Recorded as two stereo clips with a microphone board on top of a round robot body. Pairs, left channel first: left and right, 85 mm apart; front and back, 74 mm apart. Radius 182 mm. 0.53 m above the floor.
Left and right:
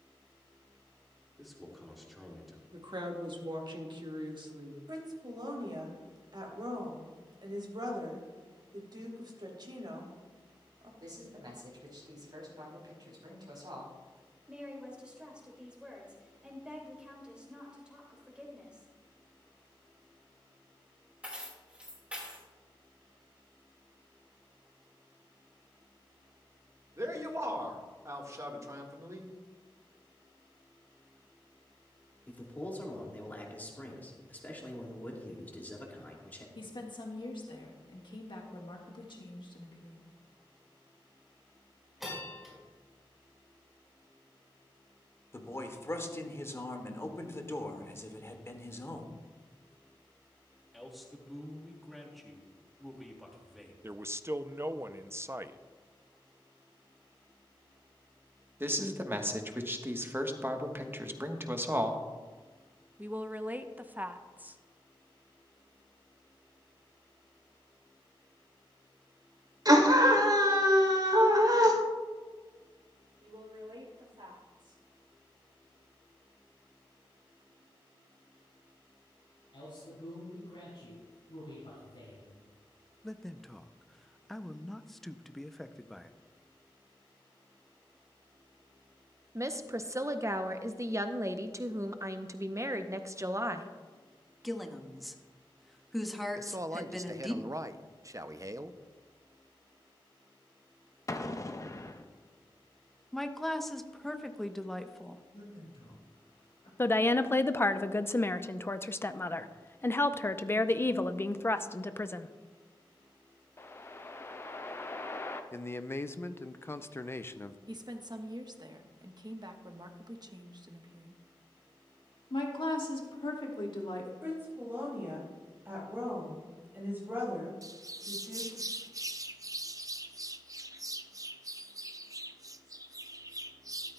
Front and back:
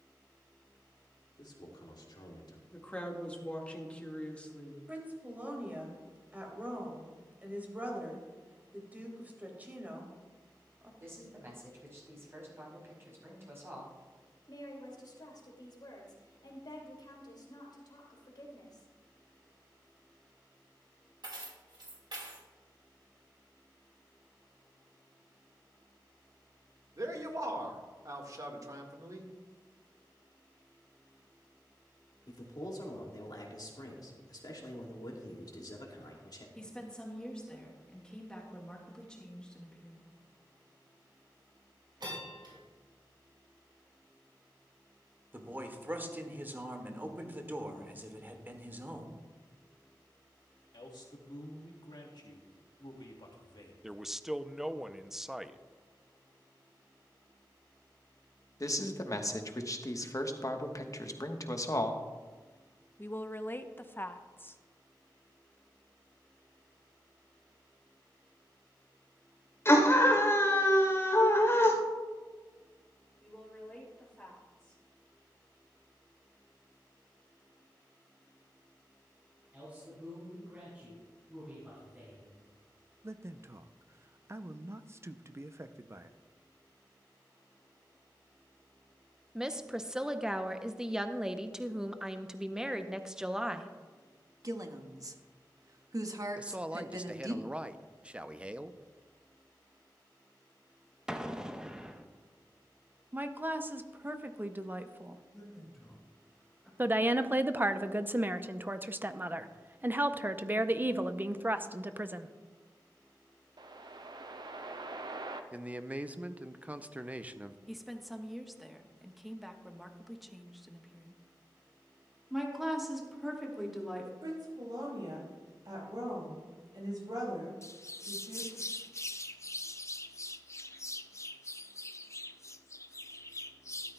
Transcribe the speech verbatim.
This will cause Charlie to... The crowd was watching curiously. Prince Polonia at Rome and his brother, the Duke of Strachino. Well, this is the message which these first private pictures bring to us all. Mary was distressed at these words and begged the Countess not to talk of forgiveness. There you are, Alf shouted triumphantly. If the pools are long, they will act as springs, especially when the wood used is of a kind which... He spent some years there and came back remarkably changed in appearance. The boy thrust in his arm and opened the door as if it had been his own. Else the boon we grant you will be but vain. There was still no one in sight. This is the message which these first Bible pictures bring to us all. We will relate the facts. We will relate the facts. Else the boon we grant you will be but vain. Let them talk. I will not stoop to be affected by it. Miss Priscilla Gower is the young lady to whom I am to be married next July. Gillingham's, whose heart had like been a deep... on the right. Shall we hail? My glass is perfectly delightful. So Diana played the part of a good Samaritan towards her stepmother, and helped her to bear the evil of being thrust into prison. In the amazement and consternation of... He spent some years there, and came back remarkably changed in appearance. My glass is perfectly delightful. Prince Polonia at Rome, and his brother, the Duke...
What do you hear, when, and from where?
1.4 s a man speaking: straight ahead, 2.5 m
2.7 s a woman speaking: 75° right, 1.8 m
4.9 s a woman speaking: 115° right, 3 m
11.0 s a man speaking: 125° right, 5 m
14.5 s a woman speaking: 15° right, 3 m
21.2 s keys jangling: 165° right, 2.5 m
27.0 s a man speaking: 140° right, 1.7 m
32.3 s a man speaking: 20° left, 2.5 m
36.5 s a woman speaking: 75° left, 1.7 m
42.0 s a bell: 175° right, 5 m
45.3 s a man speaking: 130° left, 1.6 m
50.7 s a man speaking: straight ahead, 2 m
53.8 s a man speaking: 100° right, 0.7 m
58.6 s a man speaking: 30° right, 1.2 m
63.0 s a woman speaking: 35° right, 0.9 m
69.7 s a scream: 55° right, 3 m
73.2 s a woman speaking: 85° right, 3 m
79.5 s a man speaking: 110° left, 5 m
83.0 s a man speaking: 175° left, 0.7 m
89.3 s a woman speaking: 105° right, 0.8 m
94.4 s a woman speaking: straight behind, 1.3 m
96.4 s a man speaking: 115° right, 0.7 m
101.1 s an explosion: 105° left, 1.0 m
103.1 s a woman speaking: 175° left, 0.9 m
105.3 s a man speaking: 90° left, 5.5 m
106.8 s a woman speaking: 135° left, 0.7 m
113.6 s a whoosh: 155° left, 0.6 m
115.5 s a man speaking: 125° left, 0.7 m
117.7 s a woman speaking: 95° right, 1.2 m
122.3 s a woman speaking: 90° left, 2 m
124.2 s a woman speaking: 155° right, 5.5 m
127.6 s a bird: 50° right, 0.6 m